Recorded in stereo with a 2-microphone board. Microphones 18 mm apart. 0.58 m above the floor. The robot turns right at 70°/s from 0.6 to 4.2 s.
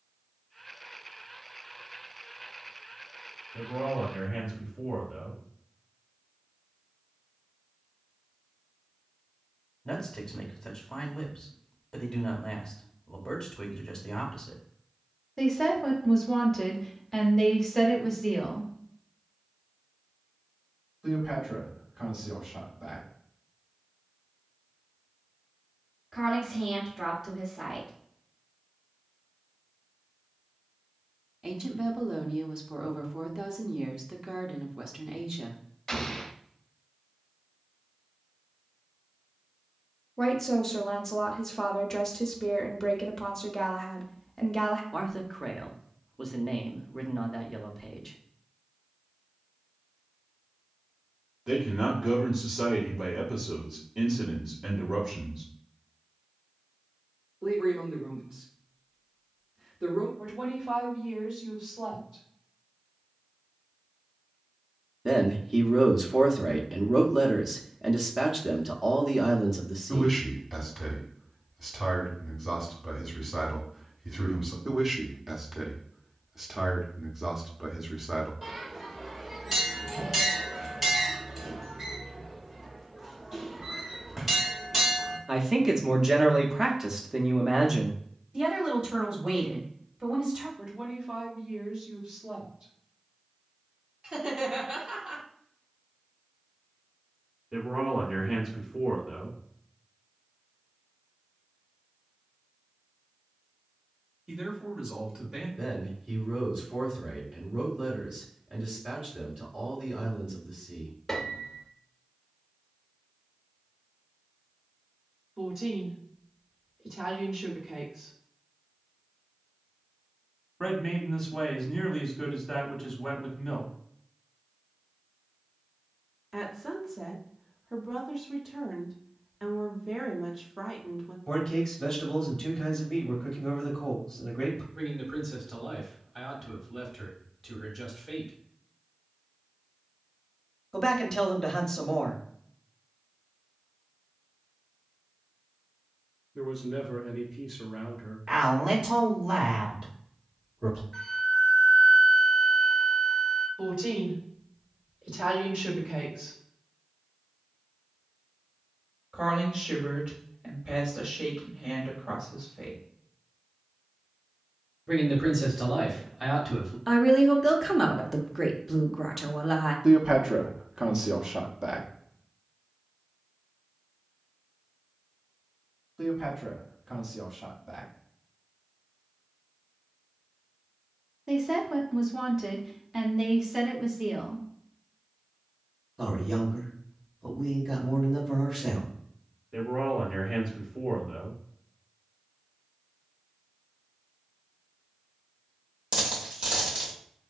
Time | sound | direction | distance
3.5 | a man speaking | 110° right | 1.8 m
9.8 | a man speaking | 30° left (ahead or behind) | 0.8 m
15.4 | a woman speaking | 10° left (ahead or behind) | 0.8 m
21.0 | a man speaking | 50° right (ahead or behind) | 1.9 m
26.1 | a woman speaking | 25° right (ahead or behind) | 1.4 m
31.4 | a woman speaking | 35° right (ahead or behind) | 0.7 m
35.9 | an explosion | 25° left (ahead or behind) | 0.7 m
40.2 | a woman speaking | 20° left (ahead or behind) | 0.7 m
44.9 | a man speaking | 15° left (ahead or behind) | 0.6 m
51.5 | a man speaking | 35° right (ahead or behind) | 1.4 m
57.4 | a man speaking | 30° right (ahead or behind) | 1.1 m
60.2 | a woman speaking | 60° right (ahead or behind) | 2.0 m
65.0 | a man speaking | 15° right (ahead or behind) | 0.6 m
69.9 | a man speaking | 10° right (ahead or behind) | 1.6 m
74.7 | a man speaking | 15° right (ahead or behind) | 0.6 m
78.4 | a bell | 10° right (ahead or behind) | 1.1 m
85.3 | a man speaking | 20° right (ahead or behind) | 0.6 m
88.3 | a woman speaking | 55° right (ahead or behind) | 1.7 m
90.6 | a woman speaking | 45° right (ahead or behind) | 1.4 m
94.0 | laughter | 55° right (ahead or behind) | 1.3 m
97.5 | a man speaking | 30° right (ahead or behind) | 1.5 m
104.3 | a man speaking | 40° right (ahead or behind) | 1.5 m
105.6 | a man speaking | 55° right (ahead or behind) | 2.0 m
111.1 | a piano | 20° left (ahead or behind) | 0.7 m
115.4 | a woman speaking | 25° right (ahead or behind) | 1.3 m
120.6 | a man speaking | 15° left (ahead or behind) | 1.1 m
126.3 | a woman speaking | 10° right (ahead or behind) | 0.8 m
131.3 | a man speaking | 15° left (ahead or behind) | 1.1 m
134.7 | a man speaking | 15° right (ahead or behind) | 1.4 m
140.7 | a man speaking | 25° left (ahead or behind) | 0.7 m
146.3 | a man speaking | centre (ahead or behind) | 0.8 m
148.3 | a man speaking | 50° right (ahead or behind) | 1.9 m
150.9 | a flute | 35° left (ahead or behind) | 1.1 m
153.6 | a woman speaking | 60° right (ahead or behind) | 1.7 m
159.1 | a woman speaking | 55° right (ahead or behind) | 1.7 m
164.9 | a man speaking | 10° right (ahead or behind) | 1.1 m
166.9 | a woman speaking | 5° right (ahead or behind) | 0.6 m
169.8 | a man speaking | 35° right (ahead or behind) | 0.6 m
176.0 | a man speaking | 5° right (ahead or behind) | 0.9 m
181.3 | a woman speaking | 20° right (ahead or behind) | 0.8 m
186.0 | a man speaking | 20° right (ahead or behind) | 1.3 m
189.5 | a man speaking | 40° right (ahead or behind) | 1.6 m
195.9 | a dropped coin | 50° right (ahead or behind) | 0.9 m